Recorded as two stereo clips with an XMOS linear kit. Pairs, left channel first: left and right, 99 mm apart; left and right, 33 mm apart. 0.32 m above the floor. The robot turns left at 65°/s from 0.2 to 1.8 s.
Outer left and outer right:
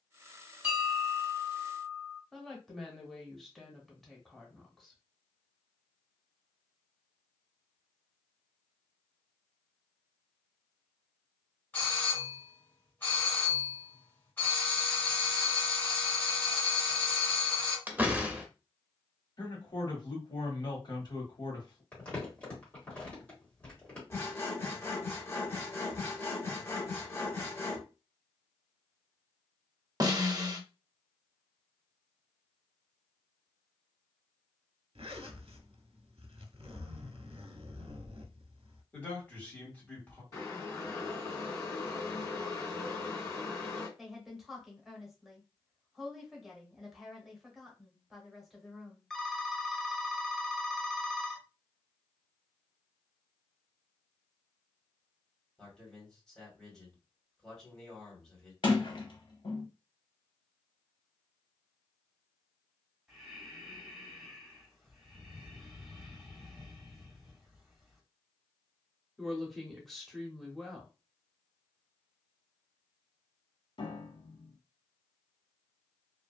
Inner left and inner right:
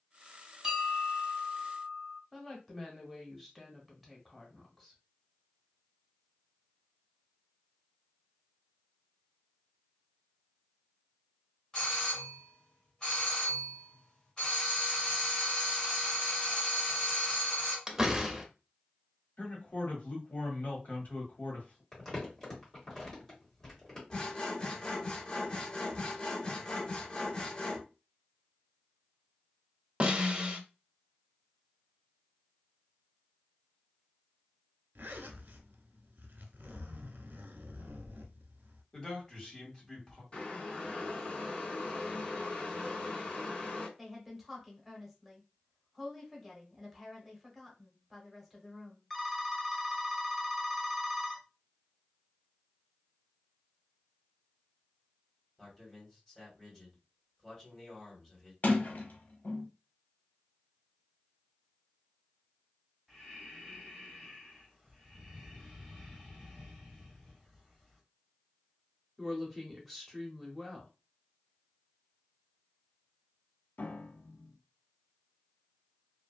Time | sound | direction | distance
0.6 | a bell | 160° right | 1.5 m
2.3 | a woman speaking | 5° left (ahead or behind) | 1.1 m
11.7 | a doorbell | 20° left (ahead or behind) | 1.7 m
17.9 | a door slam | 15° right (ahead or behind) | 0.5 m
19.4 | a man speaking | 50° left (ahead or behind) | 1.3 m
21.9 | crumpling | 15° left (ahead or behind) | 1.5 m
24.1 | sawing | 30° left (ahead or behind) | 0.8 m
30.0 | a snare drum | 35° right (ahead or behind) | 0.6 m
35.0 | a zipper | 75° right (ahead or behind) | 0.6 m
38.9 | a man speaking | 15° left (ahead or behind) | 1.8 m
40.3 | boiling | 35° left (ahead or behind) | 1.8 m
44.0 | a woman speaking | centre (ahead or behind) | 1.0 m
49.1 | a phone ringing | 5° left (ahead or behind) | 0.5 m
55.6 | a man speaking | 5° left (ahead or behind) | 1.6 m
58.6 | a sliding door | 55° left (ahead or behind) | 0.7 m
63.1 | breathing | centre (ahead or behind) | 2.0 m
69.2 | a woman speaking | 5° left (ahead or behind) | 0.9 m
73.8 | a piano | 60° left (ahead or behind) | 0.6 m